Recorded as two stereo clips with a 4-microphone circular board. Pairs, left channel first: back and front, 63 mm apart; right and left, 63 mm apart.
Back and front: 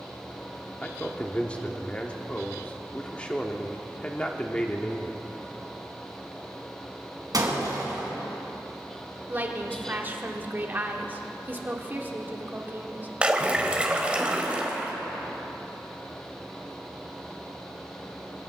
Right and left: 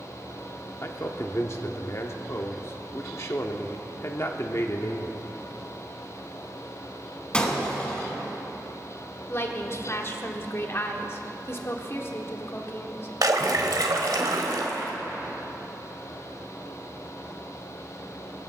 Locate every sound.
0.8 s a man speaking: 110° right, 1.2 m
7.3 s breaking glass: 15° right, 3 m
9.3 s a woman speaking: 50° right, 1.5 m
13.2 s a splash: 75° left, 1.5 m